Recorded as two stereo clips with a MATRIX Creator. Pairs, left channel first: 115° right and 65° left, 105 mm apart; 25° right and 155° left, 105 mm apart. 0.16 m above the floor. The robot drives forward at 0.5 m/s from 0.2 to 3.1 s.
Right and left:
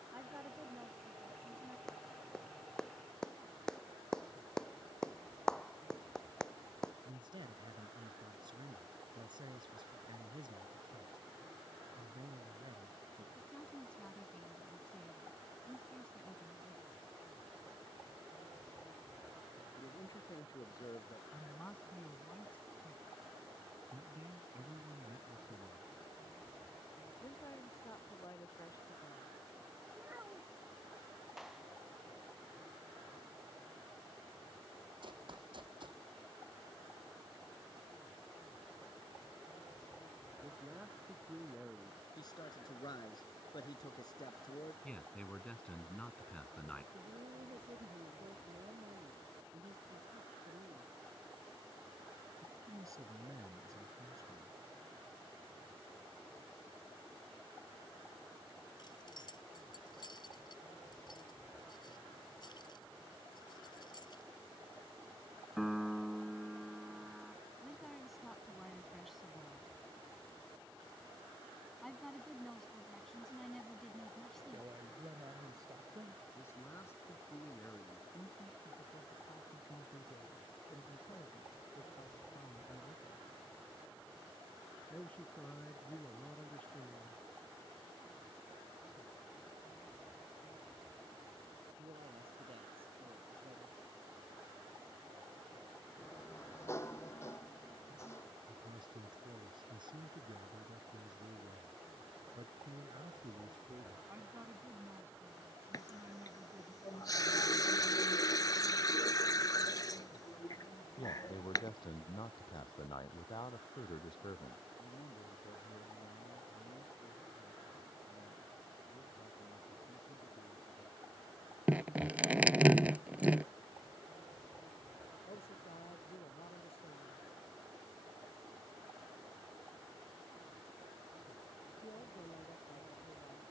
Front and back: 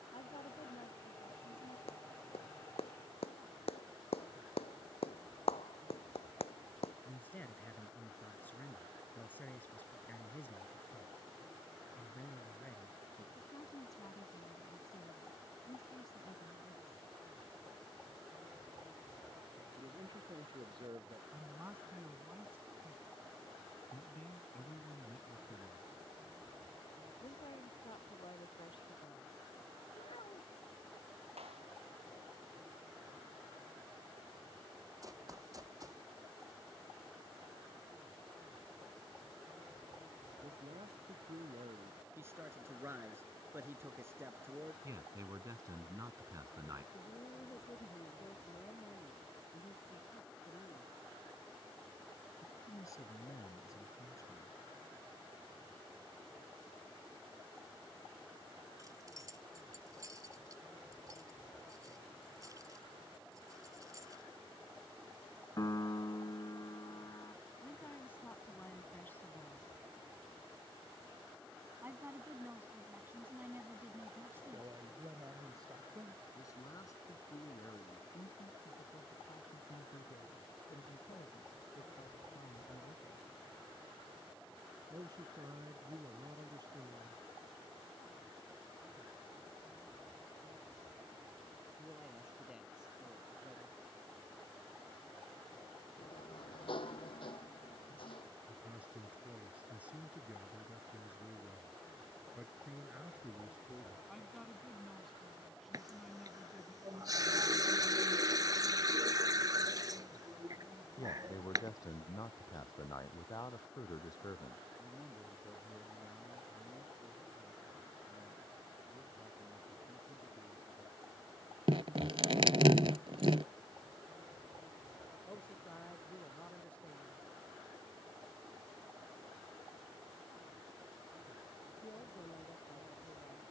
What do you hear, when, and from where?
0.1 s a woman speaking: straight ahead
1.9 s a clap: 30° right
7.0 s a man speaking: 45° left
13.3 s a woman speaking: 40° right
19.8 s a man speaking: 160° right
21.3 s a man speaking: 165° right
23.9 s a man speaking: 35° left
27.2 s a woman speaking: 60° right
29.9 s a child speaking: straight ahead
31.4 s a clap: 155° left
35.0 s running footsteps: 105° left
40.4 s a man speaking: 145° left
42.2 s a man speaking: 145° right
44.8 s a man speaking: 175° left
46.9 s a woman speaking: 40° left
52.4 s a man speaking: 25° left
58.8 s keys jangling: 150° right
65.6 s a piano: 20° right
67.6 s a woman speaking: 20° right
71.8 s a woman speaking: 165° left
74.5 s a man speaking: 115° left
76.3 s a man speaking: 60° right
78.1 s a man speaking: 60° right
84.9 s a man speaking: straight behind
91.8 s a woman speaking: 75° left
96.0 s a sliding door: 50° right
98.5 s a man speaking: 85° left
104.1 s a woman speaking: 70° left
105.7 s a running tap: 160° right
111.0 s a man speaking: 75° right
114.8 s a man speaking: 110° right
121.7 s dripping: 140° left
125.2 s a man speaking: 100° right
131.8 s a woman speaking: 70° right